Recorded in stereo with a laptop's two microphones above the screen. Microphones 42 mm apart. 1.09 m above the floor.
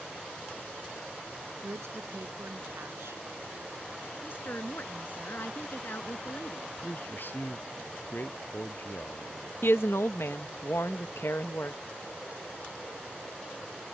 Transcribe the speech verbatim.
Goods for paper and cash. Mister Norton, sir, I think is out with the lady. Please receive great cordiality. He is an old man, worn with care and work.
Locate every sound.
1.6 s a woman speaking: 85° right
4.2 s a woman speaking: 55° left (ahead or behind)
6.8 s a man speaking: 50° left (ahead or behind)
9.6 s a woman speaking: 75° left (ahead or behind)